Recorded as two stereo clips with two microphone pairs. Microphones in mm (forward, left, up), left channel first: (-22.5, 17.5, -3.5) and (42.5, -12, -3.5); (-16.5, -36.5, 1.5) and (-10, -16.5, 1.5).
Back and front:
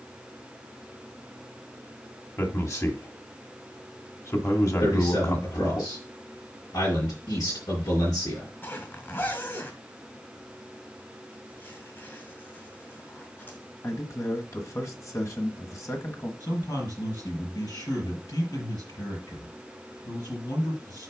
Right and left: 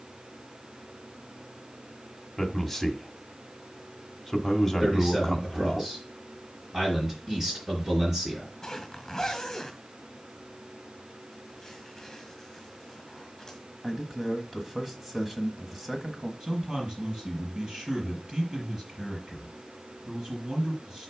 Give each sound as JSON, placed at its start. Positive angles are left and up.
{"t": 2.4, "sound": "a man speaking", "azimuth_deg": 165, "distance_m": 1.8}
{"t": 4.8, "sound": "a man speaking", "azimuth_deg": 135, "distance_m": 4.5}
{"t": 8.6, "sound": "a zipper", "azimuth_deg": -165, "distance_m": 1.9}
{"t": 13.8, "sound": "a man speaking", "azimuth_deg": 145, "distance_m": 1.4}
{"t": 16.4, "sound": "a man speaking", "azimuth_deg": 130, "distance_m": 5.5}